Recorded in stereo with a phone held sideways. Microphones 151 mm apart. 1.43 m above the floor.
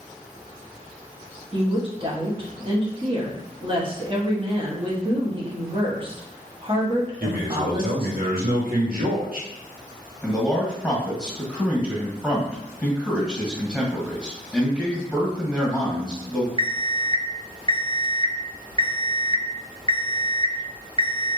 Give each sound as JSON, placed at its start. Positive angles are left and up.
{"t": 1.5, "sound": "a woman speaking", "side_deg": -35, "distance_m": 1.1}
{"t": 7.2, "sound": "a man speaking", "side_deg": -70, "distance_m": 1.3}
{"t": 10.2, "sound": "a man speaking", "side_deg": -5, "distance_m": 1.6}
{"t": 16.6, "sound": "an alarm clock", "side_deg": 35, "distance_m": 0.5}